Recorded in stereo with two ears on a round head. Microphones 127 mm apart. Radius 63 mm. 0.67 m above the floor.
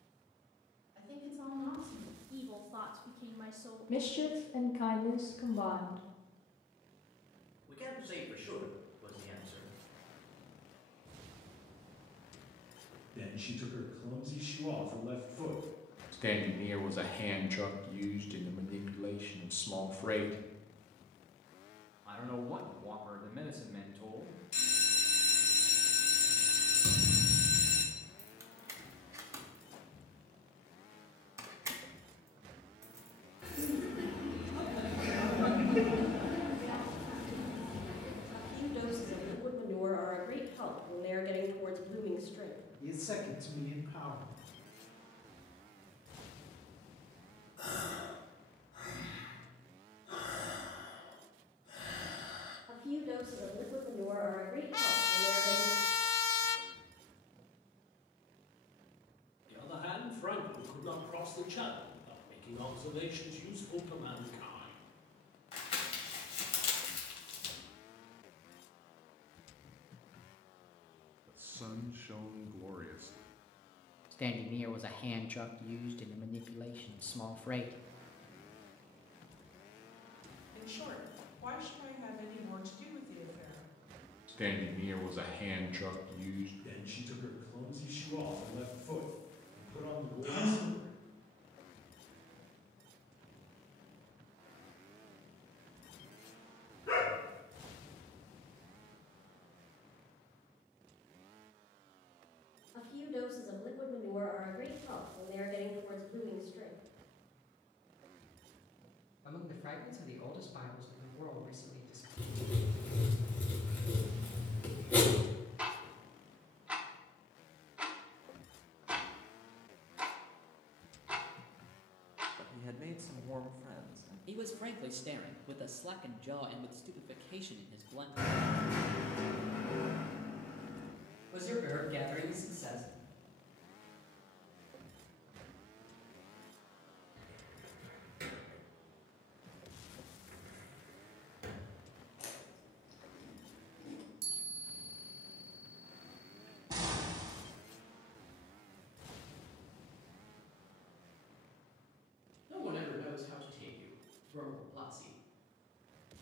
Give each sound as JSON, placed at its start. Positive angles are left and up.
{"t": 0.9, "sound": "a woman speaking", "side_deg": -40, "distance_m": 3.5}
{"t": 2.3, "sound": "a woman speaking", "side_deg": -20, "distance_m": 0.8}
{"t": 3.9, "sound": "a woman speaking", "side_deg": 55, "distance_m": 0.7}
{"t": 7.7, "sound": "a man speaking", "side_deg": -15, "distance_m": 2.5}
{"t": 13.2, "sound": "a man speaking", "side_deg": -10, "distance_m": 1.5}
{"t": 16.1, "sound": "a man speaking", "side_deg": 15, "distance_m": 0.9}
{"t": 22.1, "sound": "a man speaking", "side_deg": -10, "distance_m": 0.9}
{"t": 24.5, "sound": "a bell", "side_deg": 50, "distance_m": 1.7}
{"t": 26.8, "sound": "a thud", "side_deg": 55, "distance_m": 2.5}
{"t": 28.2, "sound": "keys jangling", "side_deg": -20, "distance_m": 0.6}
{"t": 33.4, "sound": "laughter", "side_deg": -5, "distance_m": 2.5}
{"t": 38.3, "sound": "a woman speaking", "side_deg": 40, "distance_m": 1.4}
{"t": 42.8, "sound": "a man speaking", "side_deg": 30, "distance_m": 1.5}
{"t": 47.6, "sound": "a gasp", "side_deg": 35, "distance_m": 2.0}
{"t": 52.7, "sound": "a woman speaking", "side_deg": -10, "distance_m": 1.3}
{"t": 54.7, "sound": "a trumpet", "side_deg": 25, "distance_m": 0.5}
{"t": 59.5, "sound": "a man speaking", "side_deg": 55, "distance_m": 2.5}
{"t": 65.5, "sound": "crumpling", "side_deg": 45, "distance_m": 1.9}
{"t": 71.3, "sound": "a man speaking", "side_deg": -15, "distance_m": 0.6}
{"t": 74.1, "sound": "a man speaking", "side_deg": 10, "distance_m": 0.6}
{"t": 80.5, "sound": "a woman speaking", "side_deg": 75, "distance_m": 4.0}
{"t": 84.3, "sound": "a man speaking", "side_deg": -10, "distance_m": 1.0}
{"t": 86.6, "sound": "a man speaking", "side_deg": 15, "distance_m": 2.5}
{"t": 90.2, "sound": "a gasp", "side_deg": 20, "distance_m": 3.5}
{"t": 96.9, "sound": "a dog barking", "side_deg": 20, "distance_m": 3.0}
{"t": 102.7, "sound": "a woman speaking", "side_deg": 25, "distance_m": 1.8}
{"t": 109.2, "sound": "a man speaking", "side_deg": 60, "distance_m": 2.5}
{"t": 112.2, "sound": "writing", "side_deg": 15, "distance_m": 1.5}
{"t": 115.6, "sound": "ticking", "side_deg": -10, "distance_m": 0.7}
{"t": 122.4, "sound": "a man speaking", "side_deg": -15, "distance_m": 0.6}
{"t": 124.3, "sound": "a man speaking", "side_deg": -40, "distance_m": 0.6}
{"t": 128.2, "sound": "knocking", "side_deg": 15, "distance_m": 1.8}
{"t": 131.3, "sound": "a man speaking", "side_deg": -20, "distance_m": 3.5}
{"t": 137.2, "sound": "a cupboard door", "side_deg": -70, "distance_m": 0.7}
{"t": 142.2, "sound": "chewing", "side_deg": 45, "distance_m": 1.5}
{"t": 144.2, "sound": "a chime", "side_deg": -75, "distance_m": 1.4}
{"t": 146.7, "sound": "an explosion", "side_deg": -30, "distance_m": 0.6}
{"t": 152.5, "sound": "a woman speaking", "side_deg": -50, "distance_m": 3.5}